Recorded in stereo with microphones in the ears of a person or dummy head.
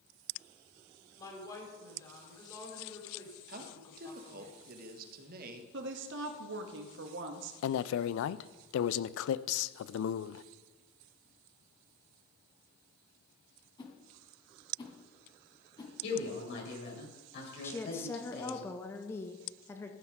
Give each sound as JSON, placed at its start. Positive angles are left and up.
{"t": 1.2, "sound": "a woman speaking", "side_deg": 20, "distance_m": 3.5}
{"t": 3.5, "sound": "a man speaking", "side_deg": -55, "distance_m": 1.6}
{"t": 5.7, "sound": "a woman speaking", "side_deg": -75, "distance_m": 1.5}
{"t": 7.6, "sound": "a man speaking", "side_deg": 80, "distance_m": 0.6}
{"t": 13.8, "sound": "a whoosh", "side_deg": 25, "distance_m": 2.5}
{"t": 16.0, "sound": "a man speaking", "side_deg": 65, "distance_m": 5.0}
{"t": 17.6, "sound": "a woman speaking", "side_deg": 15, "distance_m": 0.7}